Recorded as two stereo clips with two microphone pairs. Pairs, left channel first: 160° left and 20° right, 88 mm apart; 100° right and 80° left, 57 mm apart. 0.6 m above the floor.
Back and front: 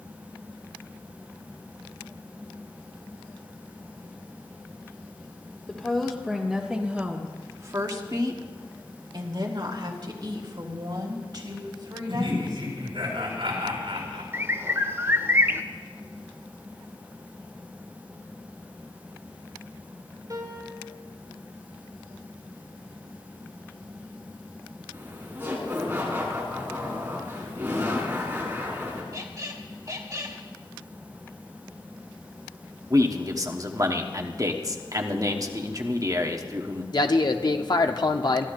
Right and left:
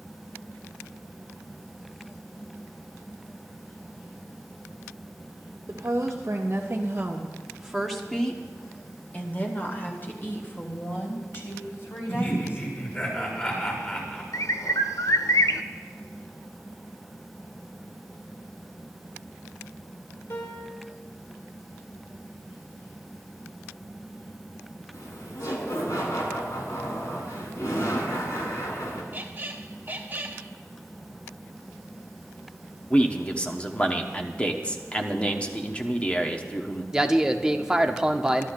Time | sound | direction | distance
5.7 | a woman speaking | 85° left | 1.6 m
12.1 | laughter | 40° right | 6 m
14.3 | a bird | 80° right | 0.6 m
20.3 | a piano | 60° right | 1.9 m
24.9 | laughter | 90° right | 5 m
29.1 | a squeak | 25° left | 1.2 m
32.9 | a man speaking | 35° right | 1.1 m
36.9 | a man speaking | 150° left | 0.8 m